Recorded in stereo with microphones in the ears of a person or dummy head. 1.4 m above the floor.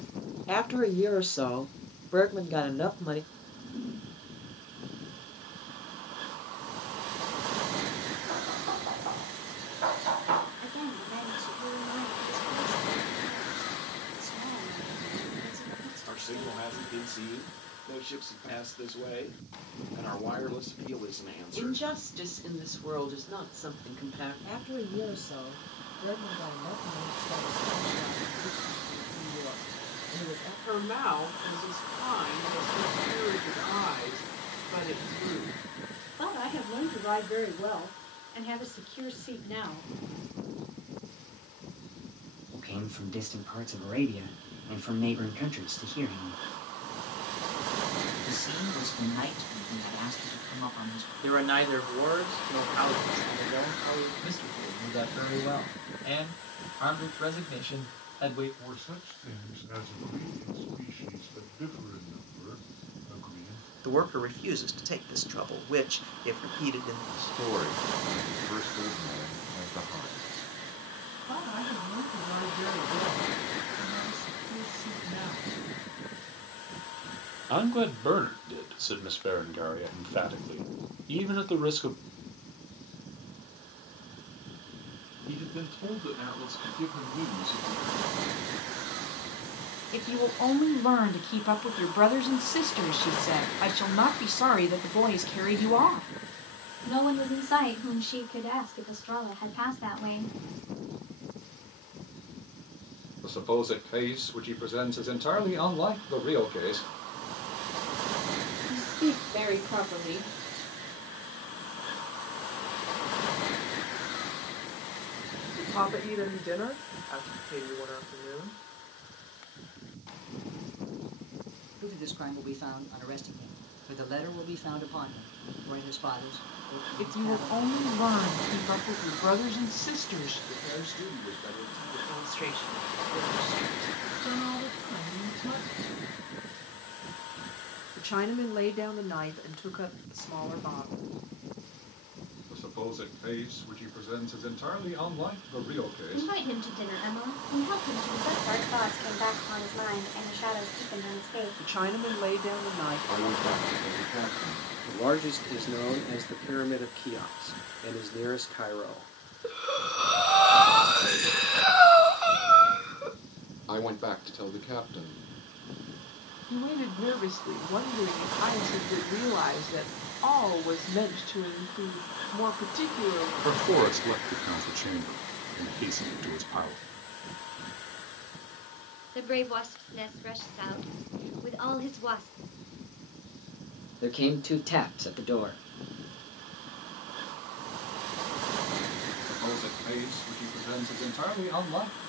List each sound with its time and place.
0.5 s a woman speaking: 10° left (ahead or behind), 0.6 m
3.3 s a whoosh: 15° left (ahead or behind), 0.6 m
8.3 s knocking: 60° right (ahead or behind), 0.6 m
10.6 s a woman speaking: 45° right (ahead or behind), 0.6 m
16.1 s a man speaking: 55° left (ahead or behind), 1.4 m
21.5 s a woman speaking: 10° right (ahead or behind), 1.8 m
24.4 s a woman speaking: 25° left (ahead or behind), 1.5 m
30.6 s a woman speaking: 60° left (ahead or behind), 1.1 m
36.2 s a woman speaking: 35° left (ahead or behind), 0.9 m
42.5 s a man speaking: 20° right (ahead or behind), 1.7 m
48.2 s a man speaking: 85° left, 1.5 m
51.2 s a man speaking: 60° right (ahead or behind), 0.6 m
54.2 s a man speaking: 85° left, 1.6 m
58.6 s a man speaking: 10° right (ahead or behind), 1.8 m
63.8 s a man speaking: 75° right (ahead or behind), 0.6 m
67.1 s a man speaking: 15° right (ahead or behind), 0.7 m
71.3 s a woman speaking: 55° right (ahead or behind), 1.8 m
77.5 s a man speaking: 35° right (ahead or behind), 0.6 m
85.3 s a man speaking: 65° right (ahead or behind), 1.3 m
89.9 s a woman speaking: 65° left (ahead or behind), 0.8 m
96.8 s a woman speaking: 85° left, 1.1 m
103.2 s a man speaking: 30° left (ahead or behind), 1.0 m
108.7 s a woman speaking: 30° right (ahead or behind), 0.7 m
115.6 s a woman speaking: 10° left (ahead or behind), 0.8 m
121.8 s a man speaking: 80° right, 0.8 m
127.0 s a woman speaking: 75° left (ahead or behind), 0.8 m
130.5 s a man speaking: 30° left (ahead or behind), 1.1 m
132.1 s a woman speaking: 10° left (ahead or behind), 1.5 m
134.1 s a woman speaking: 20° left (ahead or behind), 1.6 m
138.0 s a woman speaking: 50° left (ahead or behind), 0.7 m
142.5 s a man speaking: 80° left, 1.6 m
146.1 s a woman speaking: 80° left, 1.1 m
148.4 s a woman speaking: 20° left (ahead or behind), 1.4 m
151.6 s a woman speaking: 15° right (ahead or behind), 0.7 m
153.1 s a man speaking: 50° left (ahead or behind), 1.0 m
154.9 s a man speaking: 20° left (ahead or behind), 0.6 m
159.4 s breathing: centre (ahead or behind), 0.7 m
163.7 s a man speaking: 25° left (ahead or behind), 0.8 m
166.5 s a woman speaking: 70° left (ahead or behind), 0.7 m
173.4 s a man speaking: 70° right (ahead or behind), 0.5 m
179.2 s a woman speaking: 50° left (ahead or behind), 0.7 m
184.0 s a man speaking: 70° left (ahead or behind), 0.8 m
189.2 s a man speaking: 15° left (ahead or behind), 1.2 m